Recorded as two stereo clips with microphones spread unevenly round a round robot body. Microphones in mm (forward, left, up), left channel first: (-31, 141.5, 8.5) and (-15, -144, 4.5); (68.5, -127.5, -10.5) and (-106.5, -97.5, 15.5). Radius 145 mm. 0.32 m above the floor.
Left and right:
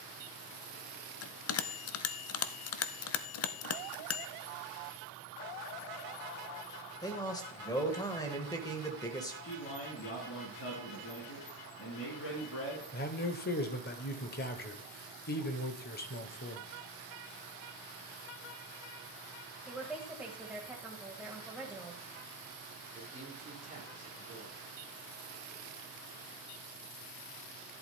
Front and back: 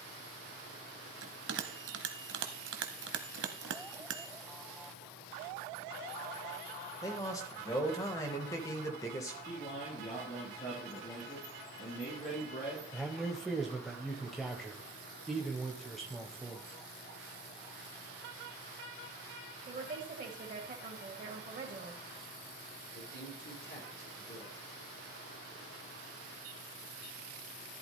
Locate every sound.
1.2 s a bell: 130° left, 0.6 m
7.0 s a man speaking: 25° left, 1.3 m
9.4 s a man speaking: 50° left, 3 m
12.9 s a man speaking: 65° left, 1.0 m
19.7 s a woman speaking: 170° right, 1.5 m
22.9 s a man speaking: 20° right, 4 m